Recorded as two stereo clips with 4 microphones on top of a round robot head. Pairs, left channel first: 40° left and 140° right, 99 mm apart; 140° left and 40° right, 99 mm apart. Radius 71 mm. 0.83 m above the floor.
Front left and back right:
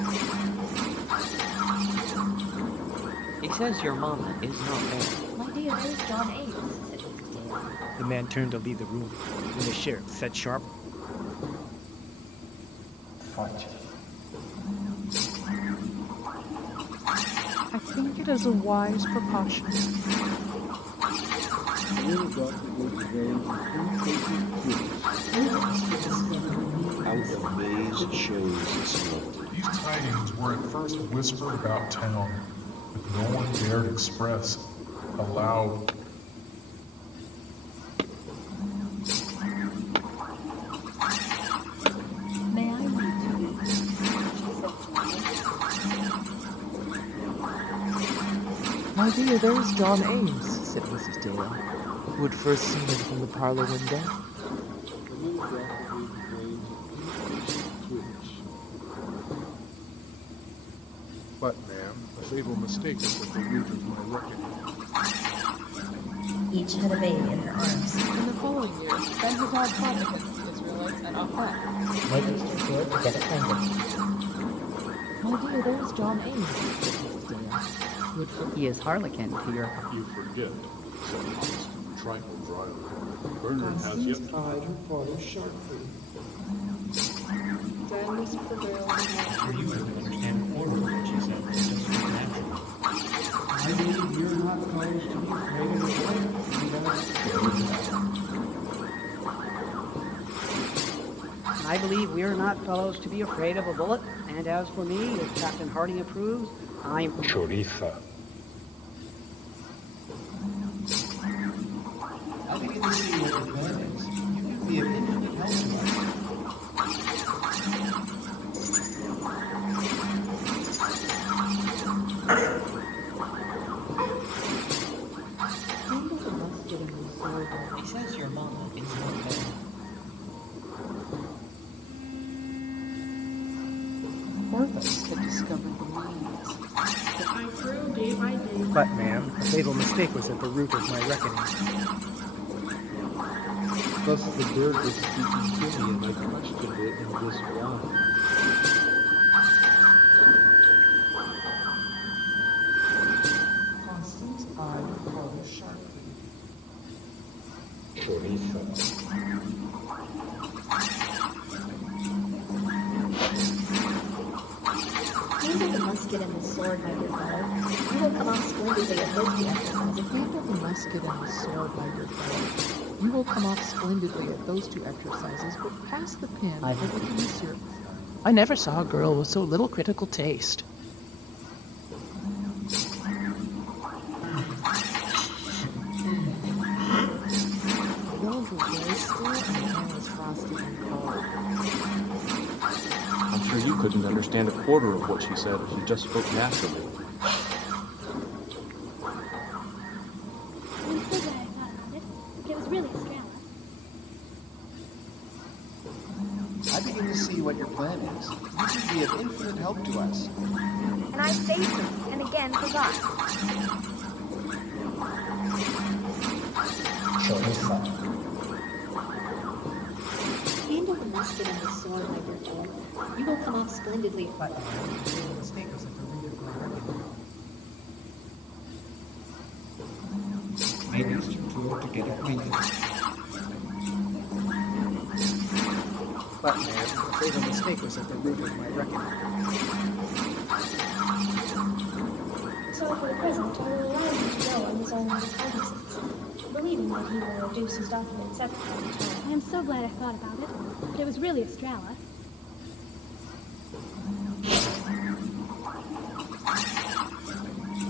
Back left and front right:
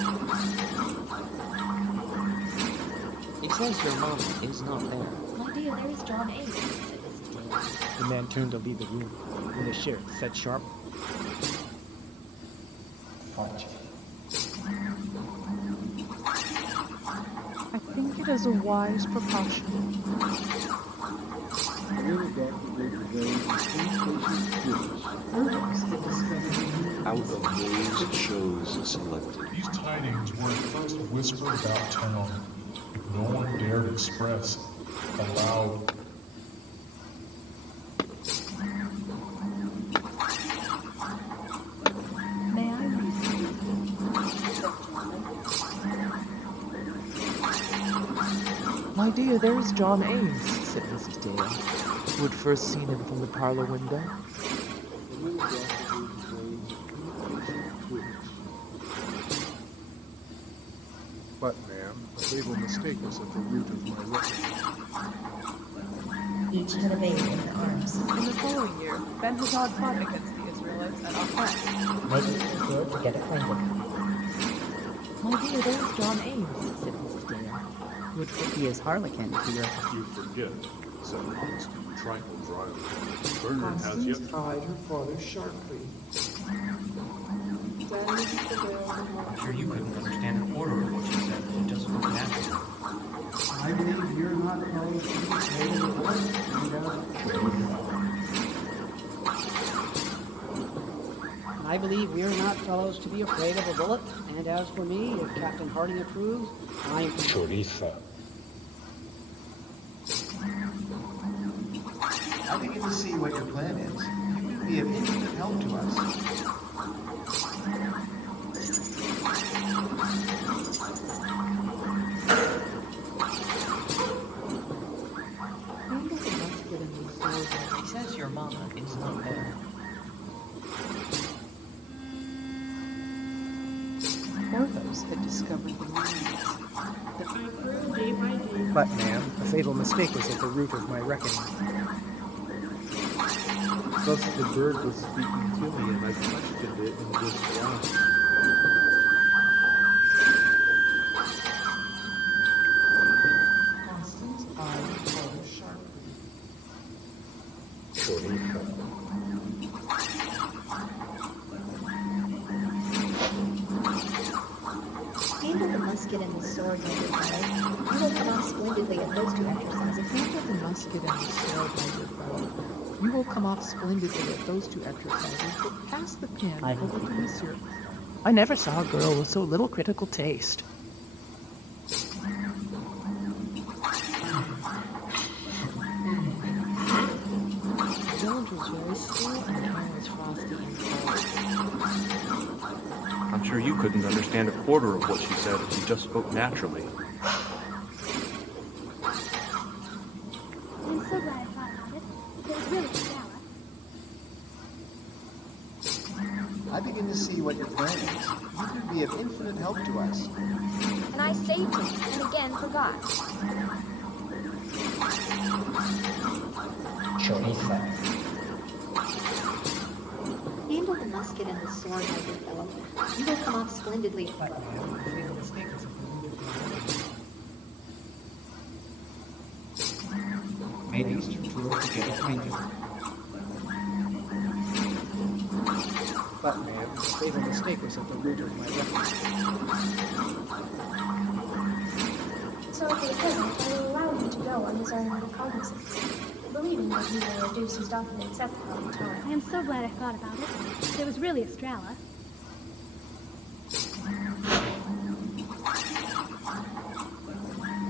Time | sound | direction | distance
3.4 | a man speaking | 65° right | 1.2 m
5.4 | a woman speaking | 65° right | 2.5 m
8.0 | a man speaking | 50° right | 0.6 m
13.2 | a man speaking | 25° right | 4.5 m
17.7 | a woman speaking | straight ahead | 0.8 m
22.0 | a man speaking | 10° right | 1.0 m
25.3 | a woman speaking | 115° right | 9 m
27.1 | a man speaking | 135° right | 2 m
29.5 | a man speaking | 20° right | 5.5 m
35.9 | a clap | 165° right | 1.0 m
42.5 | a woman speaking | 85° left | 1.7 m
49.0 | a woman speaking | 90° right | 0.7 m
55.1 | a man speaking | 20° left | 2.0 m
61.4 | a man speaking | 5° left | 0.7 m
66.5 | a woman speaking | 55° right | 4 m
68.2 | a woman speaking | 100° right | 1.6 m
72.1 | a man speaking | 5° right | 4 m
75.2 | a woman speaking | 145° right | 1.2 m
78.5 | a man speaking | 75° right | 1.1 m
79.9 | a man speaking | 95° right | 2.5 m
83.6 | a woman speaking | 130° right | 3 m
87.9 | a woman speaking | straight ahead | 3.5 m
89.3 | a man speaking | 130° right | 5.5 m
93.5 | a man speaking | 100° right | 6.5 m
97.1 | a man speaking | 35° right | 8.5 m
101.6 | a man speaking | 65° right | 1.3 m
107.2 | a man speaking | 115° left | 1.3 m
112.5 | a man speaking | 125° right | 6 m
118.5 | keys jangling | 20° right | 4.5 m
122.3 | a baby crying | 75° right | 5.5 m
125.9 | a woman speaking | 105° right | 3.5 m
127.8 | a man speaking | 125° right | 4.5 m
131.8 | a violin | 130° right | 4 m
134.5 | a woman speaking | 95° right | 1.7 m
137.3 | a woman speaking | 35° right | 8 m
138.8 | a man speaking | 85° right | 0.6 m
144.1 | a man speaking | 105° right | 2.0 m
147.9 | a flute | 110° right | 3 m
153.8 | a woman speaking | 90° right | 6 m
157.9 | a man speaking | 145° right | 2.5 m
163.1 | a whoosh | 5° left | 3 m
165.4 | a woman speaking | 35° right | 4 m
170.1 | a woman speaking | 175° right | 0.9 m
176.6 | a man speaking | 90° right | 1.8 m
178.2 | a woman speaking | 85° left | 0.8 m
184.2 | crying | 70° left | 2.5 m
188.1 | a woman speaking | 165° left | 0.8 m
193.3 | a man speaking | 110° right | 1.6 m
197.2 | breathing | 105° right | 5 m
200.8 | a woman speaking | 155° right | 1.6 m
206.7 | a man speaking | 90° left | 2 m
211.1 | a woman speaking | 170° left | 1.0 m
217.2 | a man speaking | 85° right | 5.5 m
220.7 | a woman speaking | 135° right | 3 m
224.4 | a man speaking | 15° right | 6 m
230.9 | a man speaking | 135° right | 8.5 m
236.4 | a man speaking | 10° right | 1.7 m
242.7 | a woman speaking | 100° right | 5.5 m
249.2 | a woman speaking | 65° left | 1.0 m
254.4 | a whoosh | 110° right | 4.5 m